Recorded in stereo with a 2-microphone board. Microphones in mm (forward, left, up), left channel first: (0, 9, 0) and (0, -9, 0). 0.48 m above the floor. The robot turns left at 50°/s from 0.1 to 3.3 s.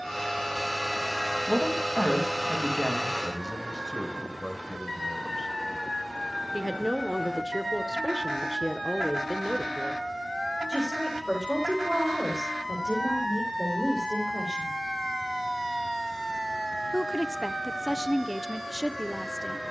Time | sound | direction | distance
1.5 | a woman speaking | 120° right | 3.5 m
3.2 | a man speaking | 20° right (ahead or behind) | 2 m
6.5 | a woman speaking | 35° right (ahead or behind) | 1.0 m
10.7 | a woman speaking | centre (ahead or behind) | 4.5 m
16.9 | a woman speaking | 20° left (ahead or behind) | 0.7 m